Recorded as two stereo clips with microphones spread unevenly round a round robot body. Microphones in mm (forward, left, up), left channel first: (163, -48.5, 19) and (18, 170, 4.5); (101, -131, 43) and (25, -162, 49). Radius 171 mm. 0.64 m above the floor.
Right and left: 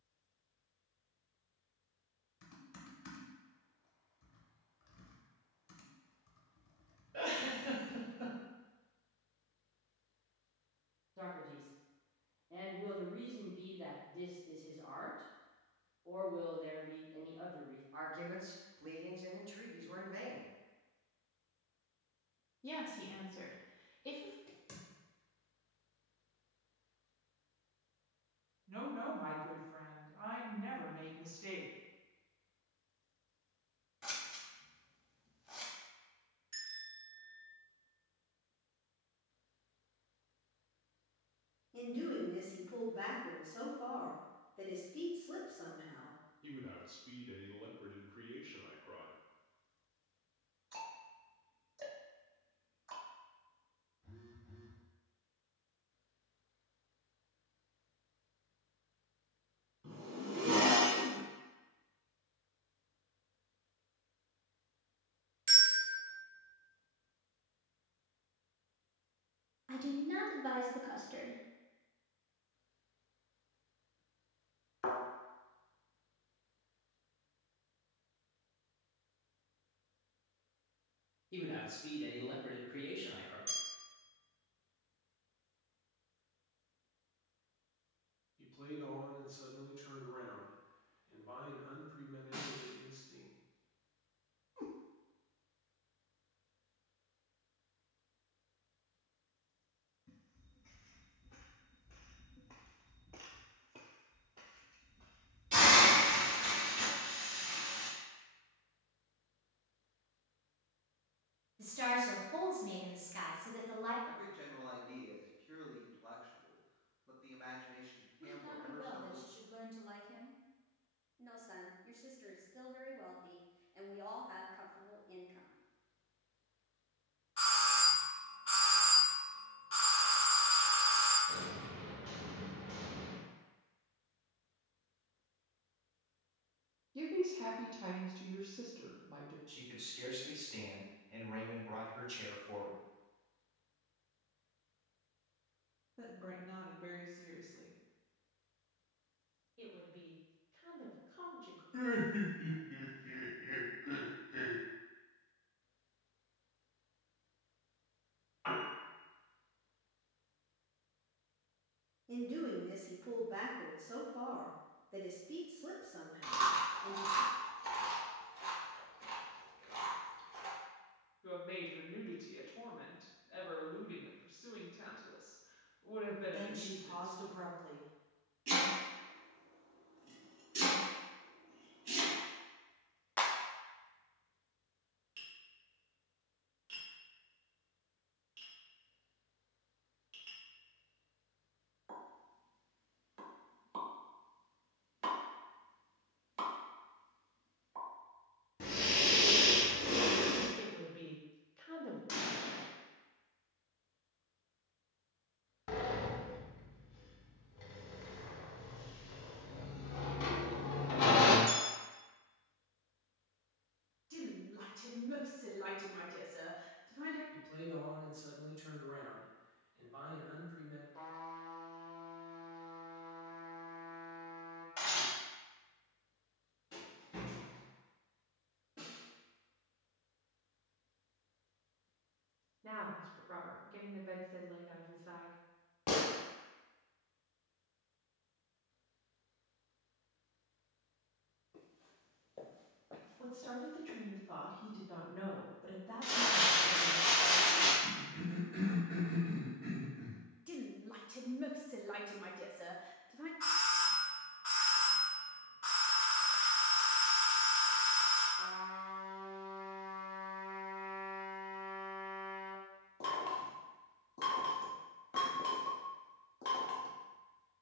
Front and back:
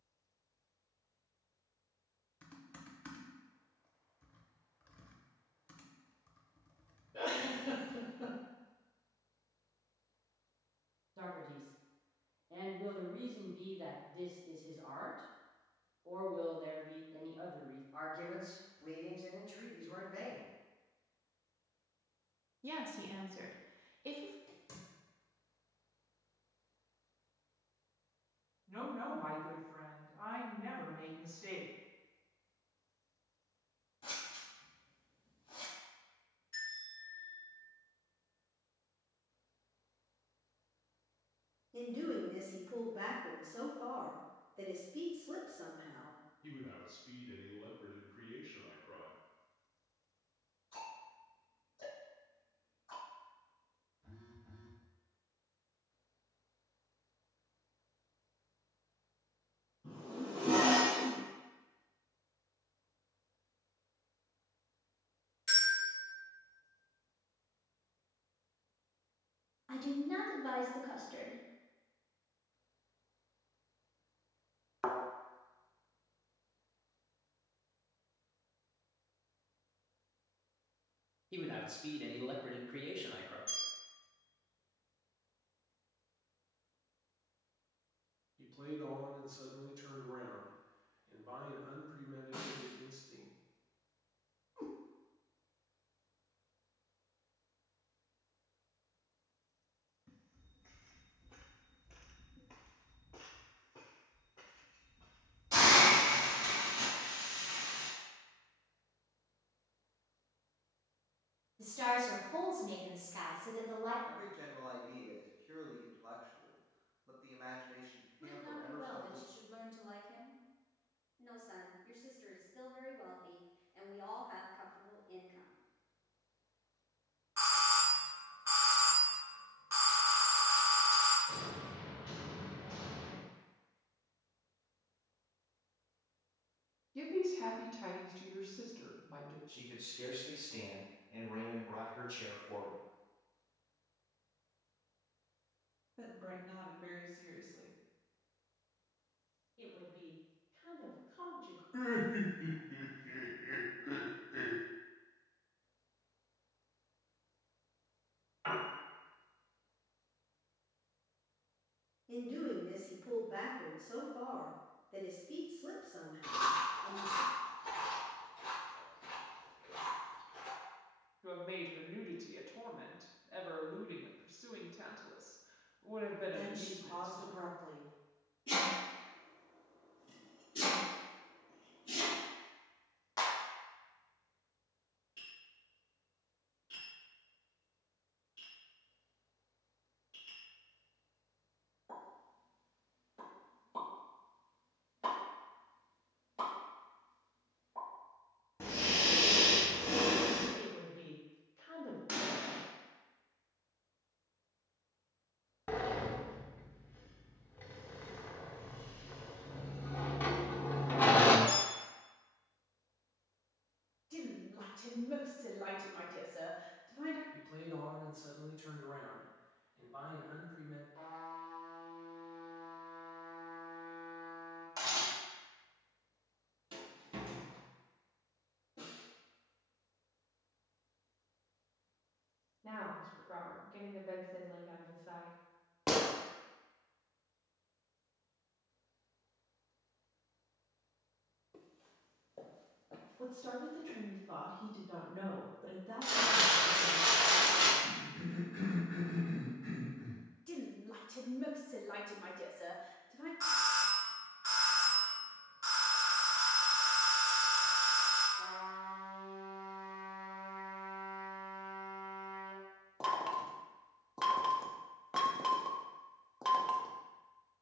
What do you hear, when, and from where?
2.4 s typing on a keyboard: 55° right, 0.7 m
7.1 s a giggle: 105° left, 1.9 m
11.2 s a man speaking: 165° right, 0.8 m
17.9 s a man speaking: 105° left, 0.8 m
22.6 s a woman speaking: 130° right, 0.5 m
24.5 s a crack: 30° left, 0.9 m
28.7 s a woman speaking: 120° left, 1.1 m
34.0 s scissors: 35° left, 0.9 m
36.5 s a bell: 100° left, 1.9 m
41.7 s a woman speaking: 140° right, 1.5 m
46.4 s a man speaking: 55° left, 1.1 m
50.7 s ticking: 70° left, 1.8 m
54.0 s a phone buzzing: 150° right, 1.0 m
59.8 s a zipper: 75° left, 1.9 m
65.5 s a bell: 100° left, 1.1 m
69.7 s a woman speaking: 95° left, 0.8 m
74.8 s a thud: 85° right, 0.8 m
81.3 s a man speaking: 80° right, 0.9 m
83.5 s a bell: 135° left, 1.4 m
88.4 s a man speaking: 130° right, 1.1 m
92.3 s a snare drum: 100° left, 1.8 m
94.6 s a cat meowing: straight behind, 0.6 m
100.1 s footsteps: 100° right, 1.5 m; by 106.5 s 75° left, 2 m
105.5 s a hiss: 170° left, 1.3 m
111.6 s a woman speaking: 160° left, 0.8 m
114.0 s a man speaking: 155° right, 0.7 m
118.2 s a woman speaking: 135° left, 0.8 m
121.2 s a woman speaking: 60° left, 0.8 m
127.4 s a doorbell: 115° right, 1.1 m
131.3 s an explosion: 120° left, 1.6 m
136.9 s a woman speaking: 95° left, 0.7 m
139.5 s a man speaking: 65° left, 1.9 m
146.0 s a woman speaking: 165° left, 0.6 m
149.6 s a woman speaking: 80° left, 1.6 m
151.7 s laughter: 10° right, 0.8 m
158.4 s a piano: 145° right, 1.8 m
162.1 s a woman speaking: 70° left, 0.8 m
166.2 s chewing: 65° left, 1.0 m
171.2 s a woman speaking: 105° right, 0.9 m
176.3 s a woman speaking: 145° left, 0.9 m
178.5 s chopping: 100° left, 1.0 m
183.2 s a clap: 30° left, 0.6 m
185.2 s tapping: 100° left, 1.1 m
191.9 s a pop: 135° left, 0.7 m
198.6 s breathing: 15° right, 1.0 m
200.6 s a woman speaking: 30° left, 0.8 m
202.1 s a pop: 85° right, 1.0 m
205.7 s a sliding door: 50° right, 0.6 m
211.5 s a bell: 85° left, 1.8 m
214.1 s a woman speaking: 120° left, 1.3 m
217.3 s a man speaking: 130° left, 1.3 m
220.9 s a trumpet: 20° left, 0.6 m
224.8 s a camera shutter: 140° right, 1.2 m
226.7 s a rattle: 135° right, 0.6 m
228.8 s a snare drum: 50° left, 1.9 m
232.6 s a woman speaking: 100° left, 1.9 m
235.9 s a gunshot: 75° right, 0.7 m
241.5 s footsteps: 75° right, 1.0 m; by 244.0 s 60° left, 2.0 m
243.2 s a woman speaking: 135° right, 1.1 m
246.0 s crumpling: 135° right, 0.6 m
247.8 s a cough: 80° left, 1.9 m
250.5 s a woman speaking: 55° left, 0.5 m
253.4 s a doorbell: 135° right, 1.2 m
258.4 s a trumpet: 95° left, 1.3 m
263.0 s knocking: 70° right, 0.6 m